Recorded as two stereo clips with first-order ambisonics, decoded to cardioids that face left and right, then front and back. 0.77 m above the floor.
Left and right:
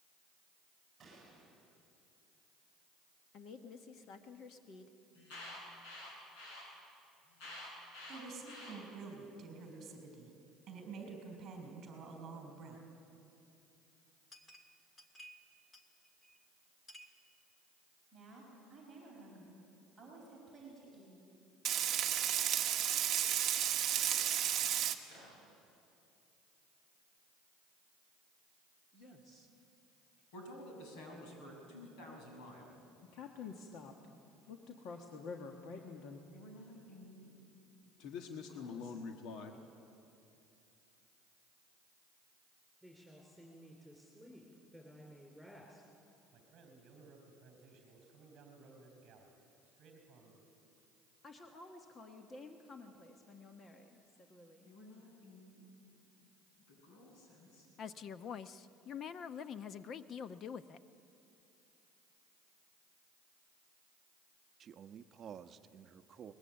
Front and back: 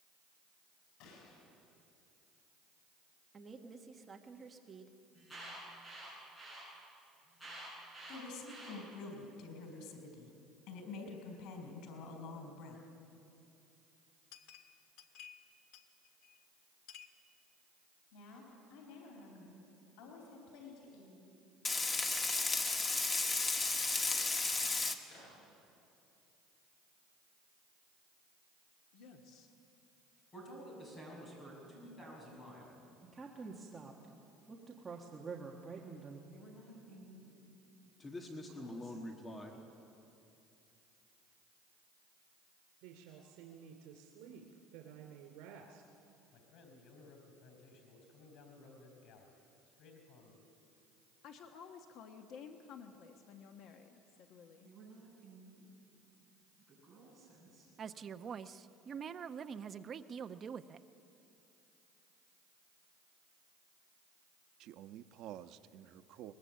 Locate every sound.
1.0 s a gunshot: 15° right, 7 m
3.3 s a woman speaking: 110° left, 1.3 m
5.2 s an alarm: 80° left, 9.5 m
8.1 s a woman speaking: 30° right, 5 m
14.3 s a clink: 15° left, 1.5 m
18.1 s a woman speaking: 10° right, 4 m
21.6 s frying: 60° right, 1.1 m
25.1 s a microwave: 40° left, 9 m
28.9 s a woman speaking: 20° left, 1.6 m
30.3 s a man speaking: 70° left, 6.5 m
33.0 s a woman speaking: 105° left, 1.4 m
36.3 s a woman speaking: 60° left, 4.5 m
38.0 s a man speaking: 70° left, 1.3 m
42.8 s a woman speaking: straight behind, 2.5 m
46.3 s a man speaking: 30° right, 3.5 m
51.2 s a woman speaking: 25° left, 1.1 m
54.6 s a woman speaking: 100° left, 8.5 m
57.8 s a woman speaking: 125° left, 0.6 m
64.6 s a man speaking: 150° right, 0.7 m